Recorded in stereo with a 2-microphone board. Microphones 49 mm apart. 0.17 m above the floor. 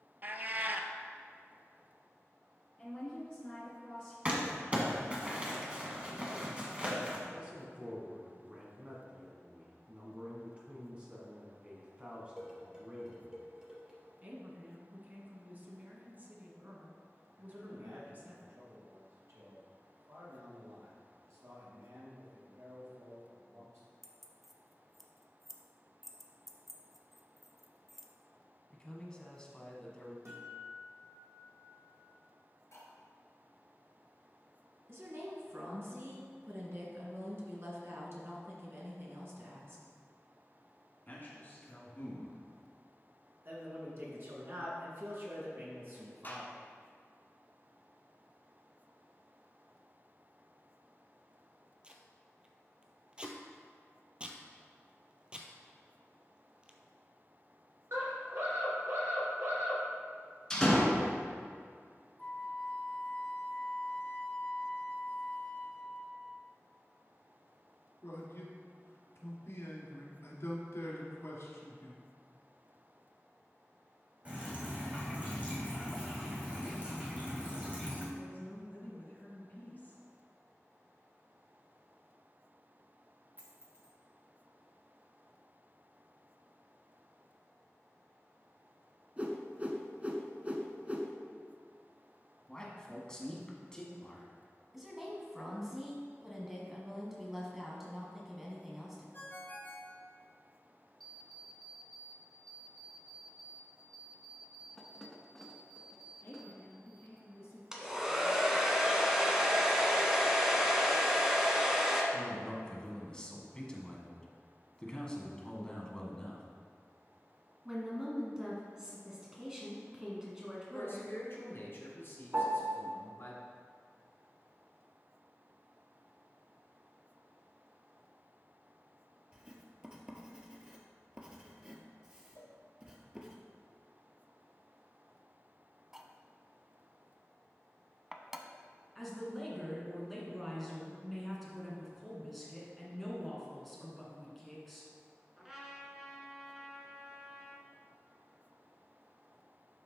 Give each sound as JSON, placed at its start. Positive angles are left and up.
{"t": 0.2, "sound": "a cat meowing", "side_deg": -40, "distance_m": 0.5}
{"t": 2.8, "sound": "a woman speaking", "side_deg": 20, "distance_m": 2.5}
{"t": 4.2, "sound": "crumpling", "side_deg": -25, "distance_m": 1.4}
{"t": 7.3, "sound": "a man speaking", "side_deg": -25, "distance_m": 1.7}
{"t": 12.4, "sound": "dishes clattering", "side_deg": -15, "distance_m": 2.5}
{"t": 14.2, "sound": "a woman speaking", "side_deg": -35, "distance_m": 1.4}
{"t": 17.4, "sound": "a man speaking", "side_deg": -70, "distance_m": 3.0}
{"t": 24.0, "sound": "keys jangling", "side_deg": 0, "distance_m": 0.7}
{"t": 28.7, "sound": "a man speaking", "side_deg": 15, "distance_m": 1.0}
{"t": 30.2, "sound": "a guitar", "side_deg": -70, "distance_m": 2.5}
{"t": 32.7, "sound": "cutlery clinking", "side_deg": 65, "distance_m": 1.5}
{"t": 34.9, "sound": "a woman speaking", "side_deg": -50, "distance_m": 1.9}
{"t": 41.1, "sound": "a man speaking", "side_deg": 40, "distance_m": 1.9}
{"t": 43.5, "sound": "a man speaking", "side_deg": -50, "distance_m": 2.0}
{"t": 46.2, "sound": "a gunshot", "side_deg": 40, "distance_m": 1.5}
{"t": 51.8, "sound": "tape being pulled", "side_deg": -20, "distance_m": 0.8}
{"t": 57.9, "sound": "a scream", "side_deg": -60, "distance_m": 3.0}
{"t": 60.5, "sound": "a door slam", "side_deg": 15, "distance_m": 1.7}
{"t": 62.2, "sound": "a flute", "side_deg": 20, "distance_m": 0.5}
{"t": 68.0, "sound": "a man speaking", "side_deg": 60, "distance_m": 1.9}
{"t": 74.2, "sound": "dripping", "side_deg": -25, "distance_m": 2.5}
{"t": 78.2, "sound": "a woman speaking", "side_deg": 35, "distance_m": 1.8}
{"t": 83.4, "sound": "a dropped coin", "side_deg": -40, "distance_m": 1.4}
{"t": 89.2, "sound": "a whoosh", "side_deg": -25, "distance_m": 0.7}
{"t": 92.5, "sound": "a man speaking", "side_deg": 15, "distance_m": 1.3}
{"t": 94.7, "sound": "a woman speaking", "side_deg": -5, "distance_m": 1.2}
{"t": 99.1, "sound": "a ringtone", "side_deg": 35, "distance_m": 1.7}
{"t": 101.0, "sound": "an alarm clock", "side_deg": 0, "distance_m": 0.9}
{"t": 106.2, "sound": "a woman speaking", "side_deg": 60, "distance_m": 2.0}
{"t": 107.7, "sound": "a hair dryer", "side_deg": -10, "distance_m": 1.1}
{"t": 112.1, "sound": "a man speaking", "side_deg": 15, "distance_m": 1.2}
{"t": 117.7, "sound": "a woman speaking", "side_deg": -10, "distance_m": 1.4}
{"t": 120.7, "sound": "a man speaking", "side_deg": 50, "distance_m": 1.9}
{"t": 122.3, "sound": "a piano", "side_deg": -45, "distance_m": 0.9}
{"t": 129.3, "sound": "writing", "side_deg": -20, "distance_m": 1.1}
{"t": 132.3, "sound": "a cowbell", "side_deg": 55, "distance_m": 0.9}
{"t": 135.9, "sound": "cutlery clinking", "side_deg": -10, "distance_m": 0.6}
{"t": 138.9, "sound": "a woman speaking", "side_deg": 0, "distance_m": 2.0}
{"t": 145.4, "sound": "a trumpet", "side_deg": -5, "distance_m": 1.5}